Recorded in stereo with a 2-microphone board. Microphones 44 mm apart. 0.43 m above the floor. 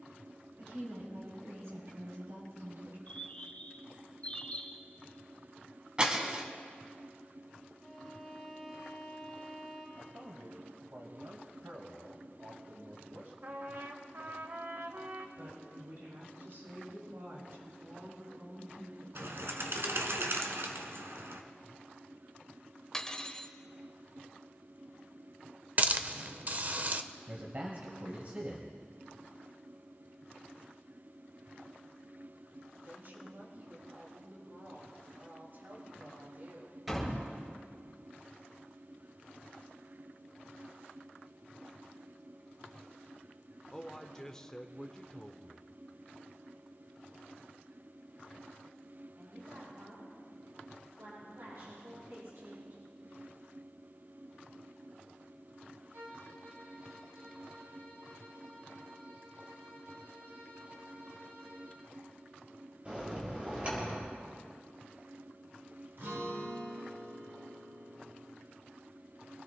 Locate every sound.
0.6 s a woman speaking: 70° right (ahead or behind), 7 m
3.1 s a bird: 35° left (ahead or behind), 1.2 m
6.0 s breaking glass: 25° right (ahead or behind), 1.6 m
7.8 s a violin: 5° left (ahead or behind), 5.5 m
10.0 s a man speaking: 60° right (ahead or behind), 2 m
13.4 s a trumpet: 55° right (ahead or behind), 1.2 m
15.4 s a woman speaking: 65° right (ahead or behind), 5 m
19.1 s a bird: 75° right (ahead or behind), 1.5 m
22.9 s cutlery clinking: 15° left (ahead or behind), 1.0 m
25.8 s a hiss: 40° right (ahead or behind), 0.7 m
27.3 s a man speaking: 45° right (ahead or behind), 2.0 m
32.8 s a woman speaking: 60° right (ahead or behind), 6.5 m
36.9 s a door slam: 5° right (ahead or behind), 5.5 m
43.7 s a man speaking: 15° left (ahead or behind), 0.7 m
49.2 s a woman speaking: 85° right, 8.5 m
55.9 s a violin: 70° right (ahead or behind), 7 m
62.9 s a bell: 30° right (ahead or behind), 6.5 m
66.0 s a guitar: 65° right (ahead or behind), 7.5 m